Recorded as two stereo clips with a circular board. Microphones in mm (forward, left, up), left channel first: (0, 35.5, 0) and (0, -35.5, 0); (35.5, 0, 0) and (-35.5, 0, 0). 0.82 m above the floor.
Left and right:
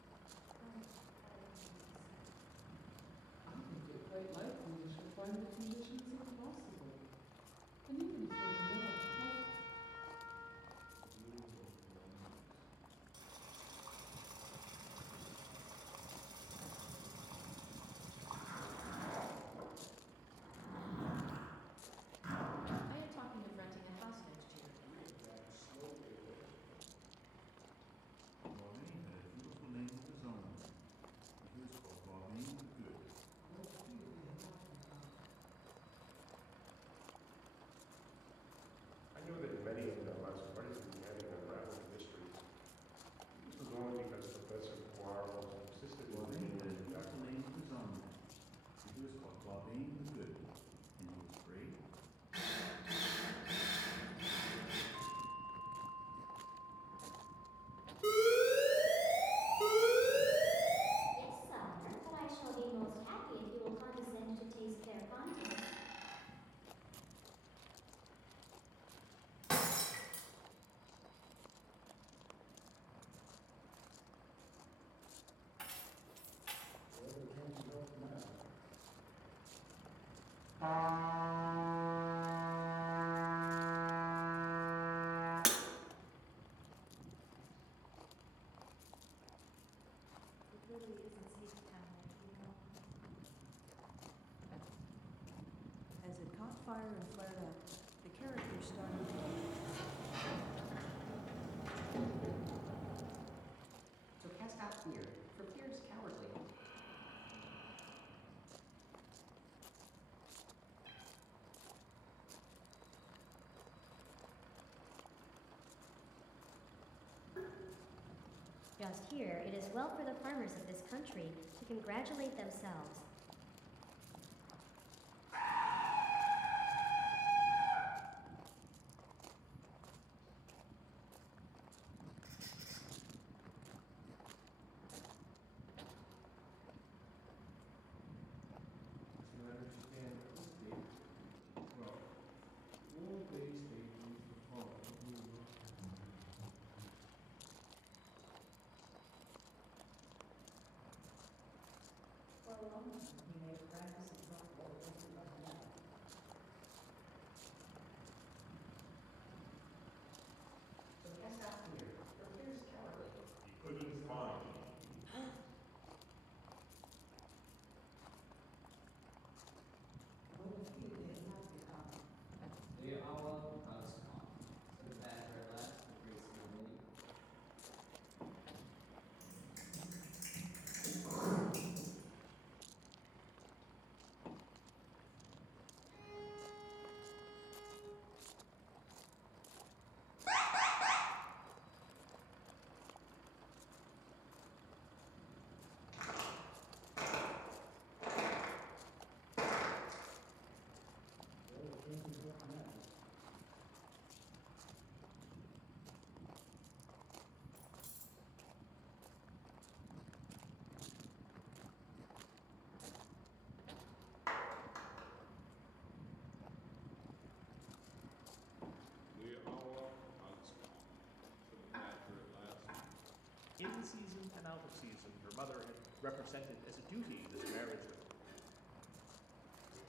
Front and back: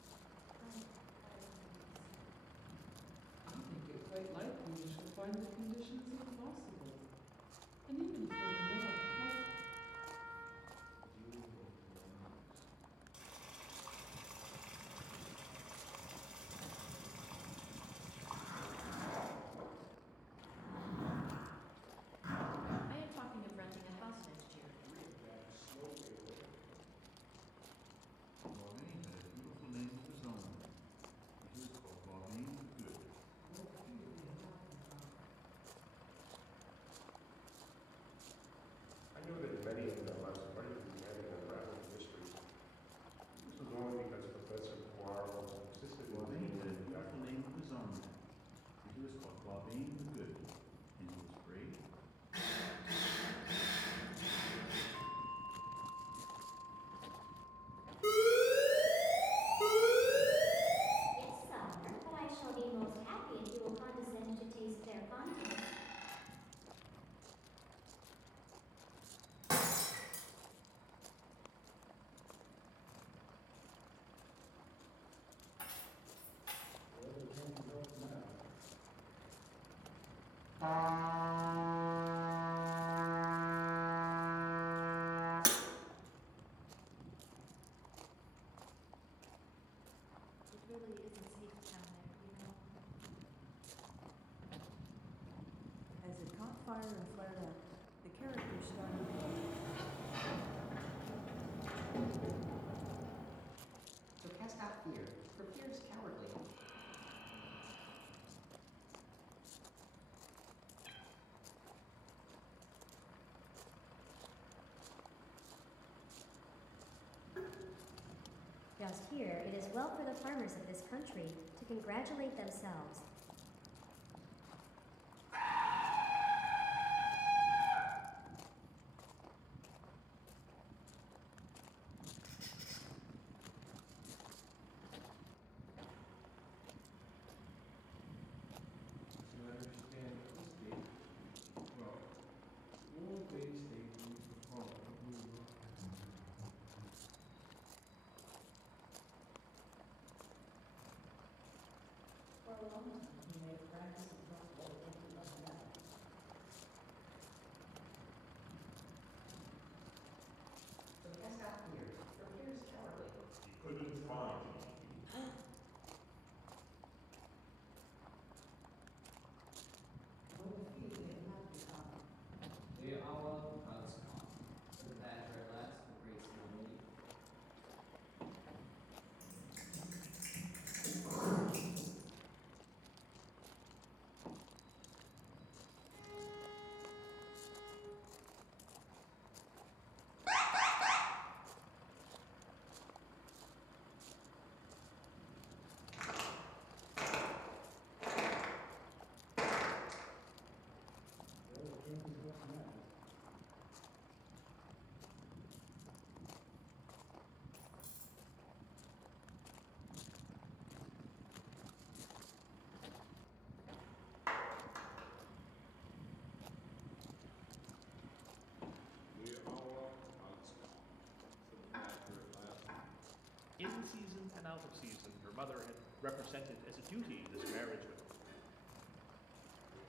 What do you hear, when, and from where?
0.6 s a woman speaking: 105° left, 1.5 m
3.5 s a woman speaking: 100° left, 1.2 m
8.3 s a trumpet: 115° left, 0.5 m
11.0 s a man speaking: 75° left, 1.6 m
13.1 s boiling: 105° right, 0.6 m
18.3 s a zipper: 175° left, 3 m
22.9 s a woman speaking: 55° left, 1.0 m
24.8 s a man speaking: 120° left, 1.5 m
28.5 s a man speaking: 55° right, 1.2 m
33.4 s a man speaking: 120° left, 2.5 m
39.1 s a man speaking: 30° right, 1.3 m
46.1 s a man speaking: 50° left, 0.8 m
52.3 s a drill: straight ahead, 1.8 m
54.9 s a bell: 40° right, 0.6 m
58.0 s an alarm: 20° left, 1.6 m
61.1 s a woman speaking: 60° left, 2 m
65.3 s a dropped coin: 45° right, 1.0 m
69.4 s breaking glass: 170° left, 1.4 m
75.6 s keys jangling: 5° left, 0.9 m
76.9 s a man speaking: 45° left, 2 m
80.6 s a trumpet: 150° right, 1.0 m
85.5 s breaking glass: 175° right, 0.6 m
90.5 s a woman speaking: 95° left, 0.8 m
96.0 s a woman speaking: 175° left, 0.6 m
98.2 s a sliding door: 15° right, 0.6 m
104.2 s a man speaking: 150° right, 1.1 m
106.5 s breathing: 70° left, 2.0 m
110.8 s a cat meowing: 105° right, 0.7 m
117.4 s tapping: 75° left, 1.7 m
118.8 s a woman speaking: 20° left, 0.6 m
125.3 s a scream: 130° left, 1.0 m
132.2 s a squeak: 45° right, 0.7 m
139.2 s a man speaking: 55° right, 1.0 m
145.6 s laughter: 70° left, 2 m
152.4 s a woman speaking: 170° left, 3 m
154.5 s a man speaking: 65° left, 1.6 m
161.0 s a man speaking: 130° left, 2.5 m
163.4 s a man speaking: 15° left, 2 m
165.1 s a gasp: 25° left, 0.6 m
170.3 s a man speaking: 140° left, 3 m
172.7 s a man speaking: 130° left, 3 m
179.2 s typing on a keyboard: 125° left, 2.5 m
181.0 s writing: 165° left, 3 m
185.9 s a violin: straight behind, 2.5 m
190.3 s an alarm: 125° left, 1.3 m
195.9 s a crack: 90° left, 1.4 m
201.4 s a man speaking: 50° left, 1.8 m
207.6 s keys jangling: straight ahead, 0.8 m
214.3 s a clap: 135° left, 1.3 m
219.1 s a man speaking: 20° right, 0.8 m
221.7 s ticking: 40° left, 0.9 m
223.6 s a man speaking: 120° left, 0.5 m
227.0 s dishes clattering: 165° left, 2.5 m